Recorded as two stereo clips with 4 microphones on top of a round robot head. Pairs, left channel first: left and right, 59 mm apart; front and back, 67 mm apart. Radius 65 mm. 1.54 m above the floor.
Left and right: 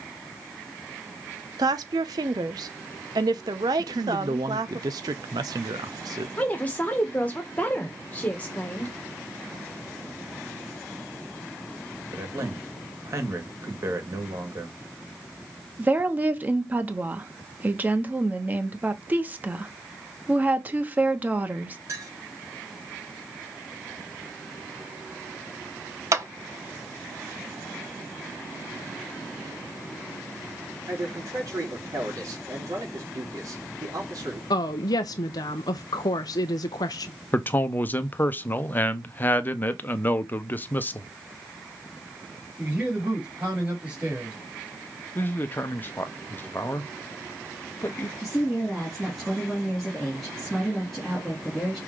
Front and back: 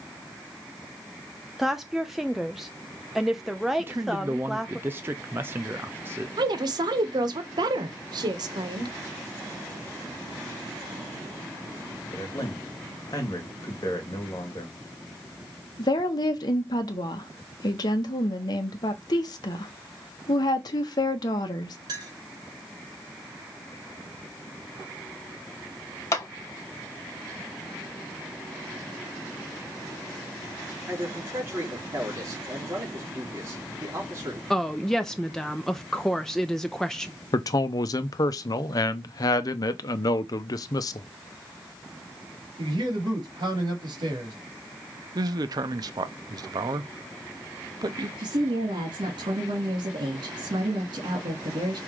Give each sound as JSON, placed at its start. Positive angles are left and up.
{"t": 1.6, "sound": "a woman speaking", "azimuth_deg": -90, "distance_m": 0.8}
{"t": 3.8, "sound": "a man speaking", "azimuth_deg": -115, "distance_m": 0.6}
{"t": 6.4, "sound": "a woman speaking", "azimuth_deg": 160, "distance_m": 1.4}
{"t": 12.1, "sound": "a man speaking", "azimuth_deg": -55, "distance_m": 1.9}
{"t": 15.8, "sound": "a woman speaking", "azimuth_deg": -30, "distance_m": 1.4}
{"t": 21.9, "sound": "a clink", "azimuth_deg": -140, "distance_m": 3.5}
{"t": 26.1, "sound": "a clap", "azimuth_deg": -60, "distance_m": 1.2}
{"t": 30.9, "sound": "a man speaking", "azimuth_deg": -125, "distance_m": 4.0}
{"t": 34.5, "sound": "a woman speaking", "azimuth_deg": 85, "distance_m": 0.7}
{"t": 37.3, "sound": "a man speaking", "azimuth_deg": 30, "distance_m": 0.8}
{"t": 42.6, "sound": "a man speaking", "azimuth_deg": -160, "distance_m": 4.0}
{"t": 45.1, "sound": "a man speaking", "azimuth_deg": 155, "distance_m": 0.9}
{"t": 48.2, "sound": "a woman speaking", "azimuth_deg": 180, "distance_m": 2.5}